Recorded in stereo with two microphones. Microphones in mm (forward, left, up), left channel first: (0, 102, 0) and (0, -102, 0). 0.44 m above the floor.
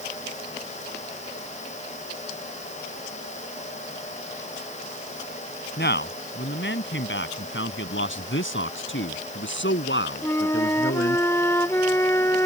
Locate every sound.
5.8 s a man speaking: 55° left (ahead or behind); by 11.2 s 60° left (ahead or behind)
10.2 s a flute: 15° left (ahead or behind)